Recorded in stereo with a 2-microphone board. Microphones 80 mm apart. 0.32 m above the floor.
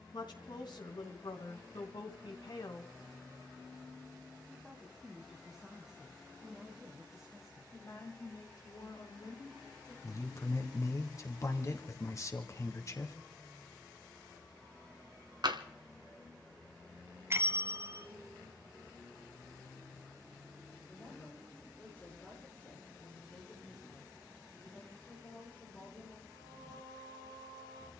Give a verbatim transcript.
Much closer, little brother, though both be pale. He felt accused of dishonesty. The idea was disgusting. The man who makes war on women? Will you permit me to bind it with my silk handkerchief? Remember, this was not the place for the sake of mystery. You must keep out the vulnerable.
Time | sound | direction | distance
0.1 | a woman speaking | 65° left (ahead or behind) | 3 m
4.5 | a woman speaking | 5° right (ahead or behind) | 2.5 m
7.7 | a woman speaking | 40° left (ahead or behind) | 8.5 m
10.0 | a man speaking | 40° left (ahead or behind) | 2 m
15.4 | tapping | 65° right (ahead or behind) | 1.3 m
17.3 | a bell | 30° right (ahead or behind) | 0.9 m
20.9 | a woman speaking | 20° left (ahead or behind) | 9.5 m
26.3 | singing | 65° right (ahead or behind) | 6 m